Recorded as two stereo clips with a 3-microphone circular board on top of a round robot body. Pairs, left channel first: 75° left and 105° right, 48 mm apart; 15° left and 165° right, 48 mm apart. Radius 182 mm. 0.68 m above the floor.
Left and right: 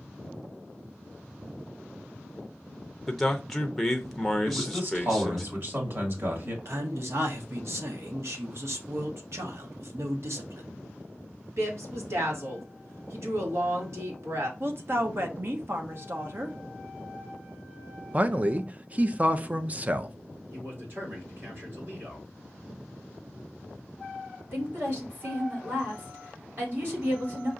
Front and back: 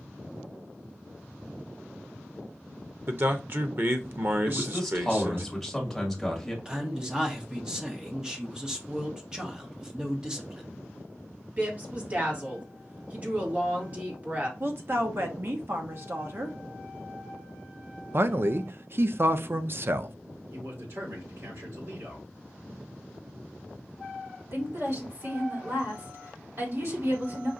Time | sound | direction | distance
3.1 | a man speaking | 160° left | 0.8 m
4.5 | a man speaking | 75° right | 2 m
6.7 | a man speaking | 90° right | 1.3 m
11.6 | a woman speaking | 110° right | 1.8 m
14.6 | a woman speaking | 135° right | 1.1 m
18.1 | a man speaking | 155° right | 0.6 m
20.5 | a man speaking | 145° right | 3 m
24.5 | a woman speaking | 140° right | 3 m